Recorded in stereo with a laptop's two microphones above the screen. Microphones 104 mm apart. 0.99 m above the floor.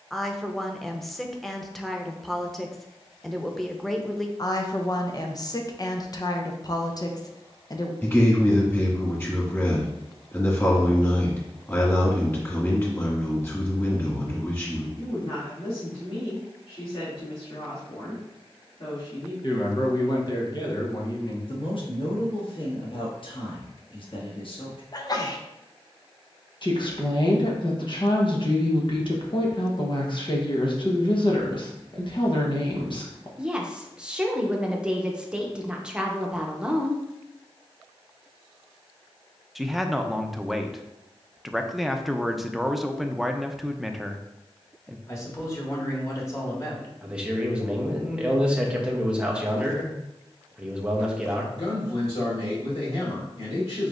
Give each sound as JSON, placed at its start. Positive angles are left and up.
{"t": 0.1, "sound": "a woman speaking", "side_deg": 5, "distance_m": 0.8}
{"t": 4.4, "sound": "a woman speaking", "side_deg": 35, "distance_m": 0.5}
{"t": 8.0, "sound": "a man speaking", "side_deg": 20, "distance_m": 1.9}
{"t": 15.0, "sound": "a woman speaking", "side_deg": 65, "distance_m": 2.5}
{"t": 19.4, "sound": "a man speaking", "side_deg": 45, "distance_m": 0.9}
{"t": 21.5, "sound": "a man speaking", "side_deg": 55, "distance_m": 1.4}
{"t": 24.9, "sound": "a sneeze", "side_deg": 40, "distance_m": 0.5}
{"t": 26.6, "sound": "a woman speaking", "side_deg": 50, "distance_m": 1.0}
{"t": 33.4, "sound": "a woman speaking", "side_deg": -10, "distance_m": 0.8}
{"t": 39.5, "sound": "a man speaking", "side_deg": 0, "distance_m": 0.5}
{"t": 45.1, "sound": "a man speaking", "side_deg": 30, "distance_m": 1.6}
{"t": 47.0, "sound": "a man speaking", "side_deg": -10, "distance_m": 0.8}
{"t": 51.5, "sound": "a man speaking", "side_deg": 60, "distance_m": 2.5}